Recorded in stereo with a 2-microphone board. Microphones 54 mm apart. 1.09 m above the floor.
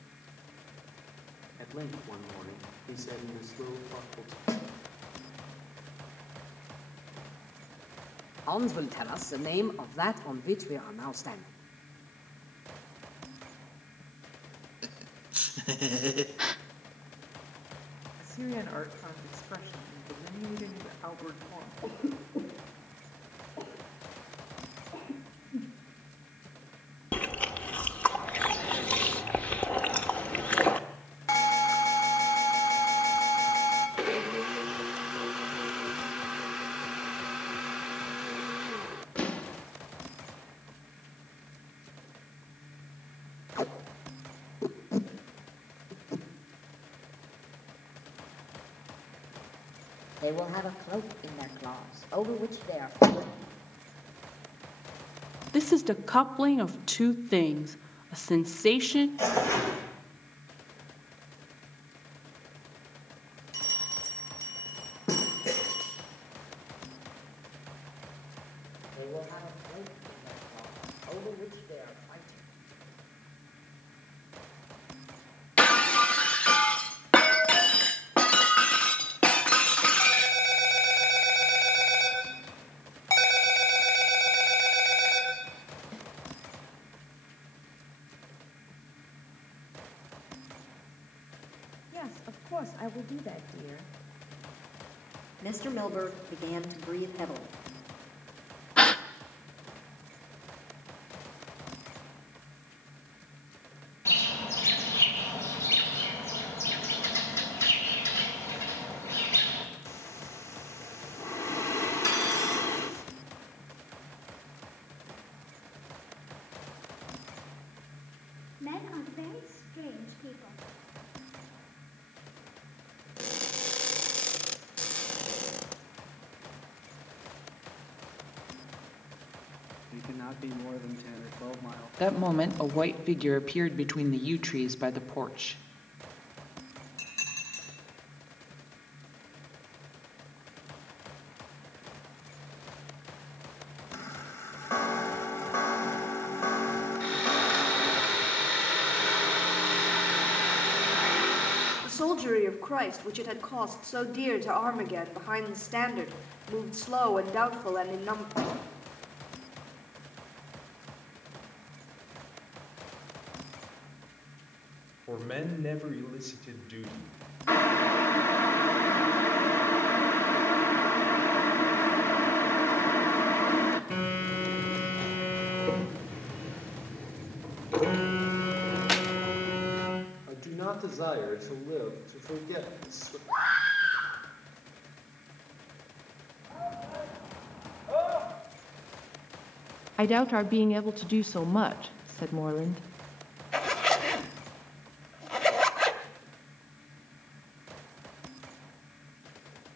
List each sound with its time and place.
1.6 s a man speaking: 80° left, 3.5 m
4.5 s a snare drum: 70° left (ahead or behind), 2.0 m
8.5 s a man speaking: 60° left (ahead or behind), 1.2 m
14.8 s laughter: 20° right (ahead or behind), 1.6 m
16.4 s a gasp: 15° right (ahead or behind), 0.6 m
18.2 s a woman speaking: 55° left (ahead or behind), 2.5 m
21.8 s a cough: 55° left (ahead or behind), 3 m
27.1 s chewing: 30° left (ahead or behind), 1.0 m
31.3 s an alarm: 80° left, 1.7 m
34.0 s a blender: 15° right (ahead or behind), 0.8 m
39.1 s an explosion: 20° left (ahead or behind), 1.0 m
43.5 s tape being pulled: 60° left (ahead or behind), 1.4 m
50.2 s a man speaking: 80° left, 1.9 m
53.0 s a door slam: 70° left (ahead or behind), 1.2 m
55.5 s a woman speaking: 5° right (ahead or behind), 0.8 m
59.2 s tearing paper: 60° left (ahead or behind), 6 m
63.5 s a bell: 70° left (ahead or behind), 5.5 m
69.0 s a man speaking: 85° left, 4.5 m
75.6 s breaking glass: 25° left (ahead or behind), 0.7 m
80.0 s a ringtone: 80° left, 4.5 m
85.9 s a snare drum: 5° right (ahead or behind), 5.5 m
91.9 s a woman speaking: 55° left (ahead or behind), 1.5 m
95.4 s a woman speaking: 40° left (ahead or behind), 3 m
98.8 s a gasp: 20° left (ahead or behind), 0.8 m
104.0 s a bird: 55° left (ahead or behind), 4 m
109.8 s breathing: 55° left (ahead or behind), 1.8 m
112.0 s cutlery clinking: 75° left (ahead or behind), 7 m
118.6 s a woman speaking: 45° left (ahead or behind), 4 m
123.2 s crushing: 20° left (ahead or behind), 0.7 m
129.9 s a man speaking: 30° left (ahead or behind), 1.4 m
132.0 s a woman speaking: 15° left (ahead or behind), 1.4 m
137.0 s dishes clattering: 70° left (ahead or behind), 9.5 m
143.9 s a chime: 55° left (ahead or behind), 1.4 m
147.0 s sawing: 20° left (ahead or behind), 6.5 m
151.8 s a woman speaking: 15° left (ahead or behind), 2 m
158.3 s a door slam: 75° left (ahead or behind), 10 m
165.1 s a man speaking: centre (ahead or behind), 2 m
167.5 s boiling: 50° left (ahead or behind), 1.2 m
173.9 s a phone buzzing: 25° left (ahead or behind), 6.5 m
178.9 s keys jangling: 5° left (ahead or behind), 0.8 m
180.3 s a man speaking: 75° left (ahead or behind), 3.5 m
183.3 s a scream: 15° left (ahead or behind), 4 m
186.5 s a shout: centre (ahead or behind), 3 m
190.0 s a woman speaking: 25° left (ahead or behind), 0.8 m
193.5 s a zipper: 10° left (ahead or behind), 1.1 m